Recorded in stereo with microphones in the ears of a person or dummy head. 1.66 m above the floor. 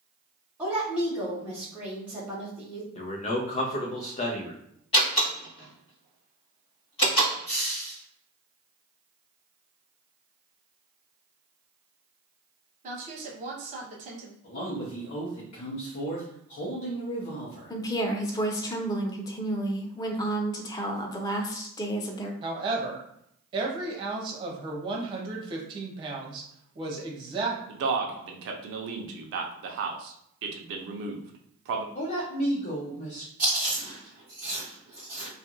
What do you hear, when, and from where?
0.6 s a woman speaking: 5° right (ahead or behind), 1.1 m
3.0 s a man speaking: 40° left (ahead or behind), 0.8 m
4.9 s a door slam: 35° left (ahead or behind), 1.2 m
7.5 s a hiss: centre (ahead or behind), 1.8 m
12.8 s a woman speaking: 40° right (ahead or behind), 0.7 m
14.4 s a man speaking: 45° left (ahead or behind), 0.8 m
17.7 s a woman speaking: 20° left (ahead or behind), 0.6 m
22.4 s a woman speaking: 30° right (ahead or behind), 0.6 m
27.7 s a man speaking: 65° right (ahead or behind), 0.6 m
31.9 s a woman speaking: 40° left (ahead or behind), 0.6 m
33.4 s chewing: 5° right (ahead or behind), 1.6 m